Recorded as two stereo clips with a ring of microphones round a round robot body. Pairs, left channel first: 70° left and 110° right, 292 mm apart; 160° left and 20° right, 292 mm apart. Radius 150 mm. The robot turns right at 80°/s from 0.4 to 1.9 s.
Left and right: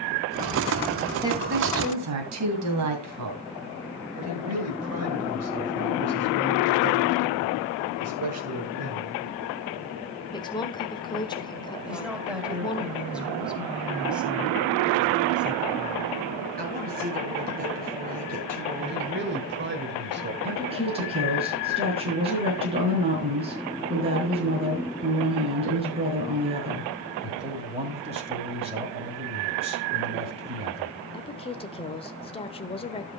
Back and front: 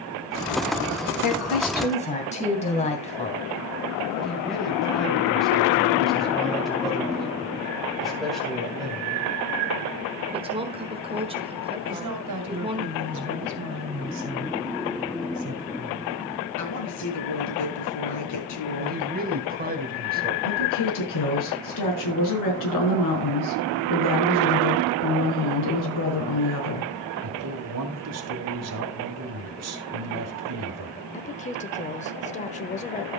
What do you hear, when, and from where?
1.2 s a woman speaking: 170° left, 2.5 m; by 3.4 s 135° right, 2.5 m
4.1 s a man speaking: 115° right, 2.5 m
10.3 s a woman speaking: 15° left, 1.5 m
11.9 s a woman speaking: 25° right, 2.5 m
16.6 s a woman speaking: 175° right, 6.5 m
18.8 s a man speaking: 70° right, 1.6 m
20.4 s a woman speaking: 175° left, 5 m
27.2 s a man speaking: 45° right, 2 m
31.1 s a woman speaking: 120° left, 0.9 m